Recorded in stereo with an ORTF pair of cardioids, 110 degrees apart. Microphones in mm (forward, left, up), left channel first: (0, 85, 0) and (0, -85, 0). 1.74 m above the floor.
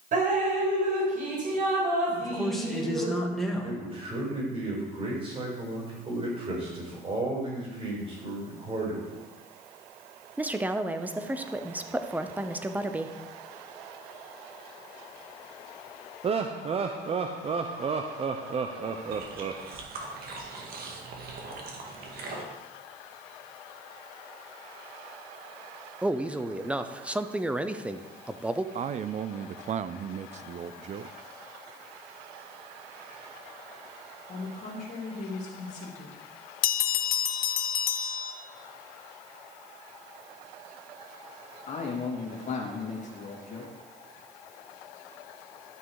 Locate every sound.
0.1 s dripping: 50° right, 4 m
2.2 s a man speaking: straight ahead, 2.5 m
3.6 s a man speaking: 35° right, 6 m
10.4 s a woman speaking: 10° right, 0.8 m
16.2 s laughter: 35° right, 0.8 m
19.1 s chewing: 65° right, 2 m
26.0 s a man speaking: 5° right, 0.6 m
28.8 s a man speaking: 45° right, 0.5 m
34.3 s a woman speaking: 55° left, 3 m
36.6 s a bell: 55° left, 0.7 m
41.7 s a man speaking: 45° left, 3 m